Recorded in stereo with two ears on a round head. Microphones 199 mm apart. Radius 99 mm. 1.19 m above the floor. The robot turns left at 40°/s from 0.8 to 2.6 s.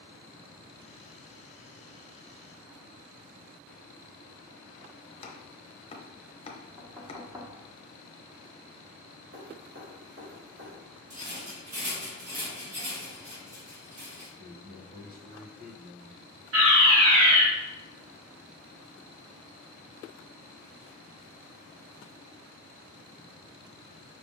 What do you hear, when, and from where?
5.1 s chopping: 25° left (ahead or behind), 0.9 m
6.8 s knocking: 15° right (ahead or behind), 1.6 m
9.3 s dripping: 50° right (ahead or behind), 3 m
11.1 s a rattle: 85° right, 3 m
14.4 s a man speaking: 40° right (ahead or behind), 1.2 m
16.5 s a fire alarm: 65° right (ahead or behind), 3 m